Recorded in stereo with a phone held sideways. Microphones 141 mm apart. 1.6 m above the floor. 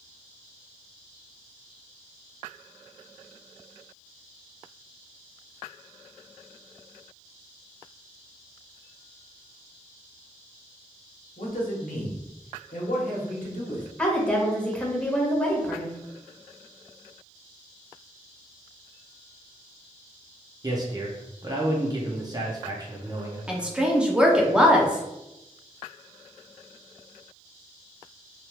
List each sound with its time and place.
11.4 s a man speaking: 70° left (ahead or behind), 0.9 m
14.0 s a woman speaking: 10° left (ahead or behind), 0.9 m
20.6 s a man speaking: 30° right (ahead or behind), 0.6 m
23.5 s a woman speaking: 5° right (ahead or behind), 0.6 m